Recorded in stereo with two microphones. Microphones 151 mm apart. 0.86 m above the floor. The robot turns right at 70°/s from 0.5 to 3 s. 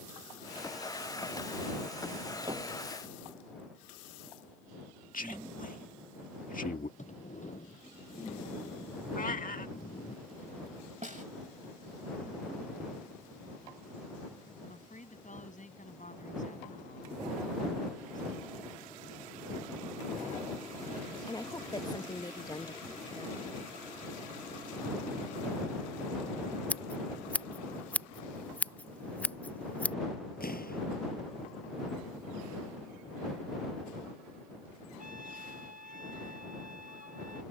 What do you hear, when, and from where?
2.4 s a door slam: 40° right (ahead or behind); by 2.7 s 20° right (ahead or behind)
5.1 s a man speaking: 65° left (ahead or behind)
7.0 s a sliding door: 55° left (ahead or behind)
9.2 s a cat meowing: 65° left (ahead or behind)
11.0 s a snare drum: 55° right (ahead or behind)
14.6 s a woman speaking: 60° left (ahead or behind)
21.3 s a woman speaking: 25° left (ahead or behind)
26.7 s scissors: 10° left (ahead or behind)
30.4 s an explosion: 85° left
35.0 s a trumpet: 65° right (ahead or behind)